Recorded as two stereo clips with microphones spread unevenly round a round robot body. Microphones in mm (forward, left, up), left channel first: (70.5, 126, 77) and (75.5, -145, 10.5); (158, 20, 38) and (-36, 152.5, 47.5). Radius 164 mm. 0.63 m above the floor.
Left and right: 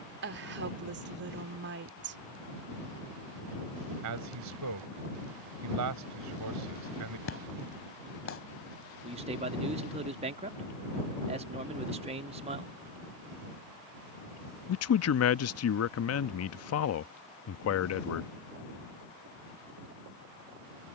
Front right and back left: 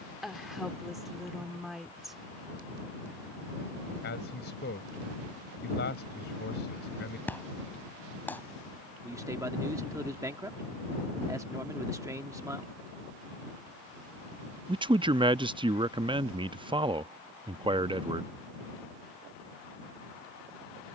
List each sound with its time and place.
0.2 s a woman speaking: 125° right
4.0 s a man speaking: 90° right
7.3 s an explosion: 50° left
9.0 s a man speaking: 140° right
14.7 s a man speaking: 85° left